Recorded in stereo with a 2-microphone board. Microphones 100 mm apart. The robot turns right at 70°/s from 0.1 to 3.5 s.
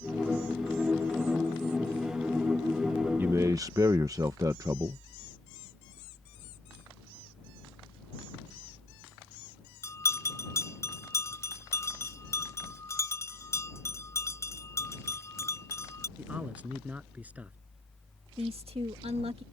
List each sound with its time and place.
3.2 s a man speaking: 20° right (ahead or behind); by 5.0 s 35° right (ahead or behind)
9.8 s a bell: 30° left (ahead or behind)
16.2 s a man speaking: 15° right (ahead or behind)
18.4 s a woman speaking: 70° right (ahead or behind)